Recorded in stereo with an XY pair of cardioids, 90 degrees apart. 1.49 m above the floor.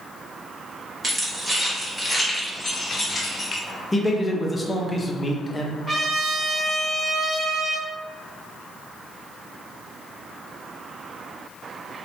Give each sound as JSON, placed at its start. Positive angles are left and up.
{"t": 1.0, "sound": "keys jangling", "azimuth_deg": -30, "distance_m": 1.6}
{"t": 3.9, "sound": "a man speaking", "azimuth_deg": 20, "distance_m": 0.9}
{"t": 5.9, "sound": "a trumpet", "azimuth_deg": -25, "distance_m": 1.6}